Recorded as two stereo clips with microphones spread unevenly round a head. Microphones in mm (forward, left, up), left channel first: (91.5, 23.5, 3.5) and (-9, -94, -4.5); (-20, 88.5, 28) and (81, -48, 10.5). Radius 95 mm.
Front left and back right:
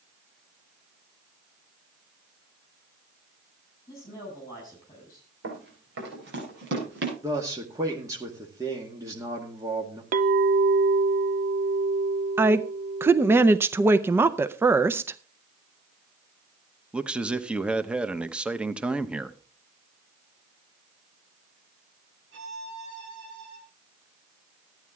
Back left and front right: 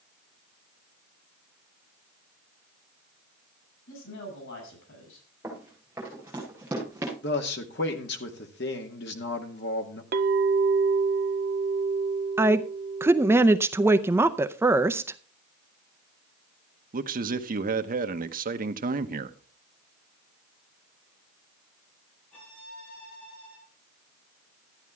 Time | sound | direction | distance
3.9 | a woman speaking | 125° left | 7.5 m
5.4 | running footsteps | 140° right | 5.5 m
7.2 | a man speaking | 155° left | 1.7 m
10.1 | a clink | 95° right | 0.6 m
12.4 | a woman speaking | 85° right | 0.5 m
16.9 | a man speaking | 50° right | 0.9 m
22.3 | a violin | 150° right | 5.5 m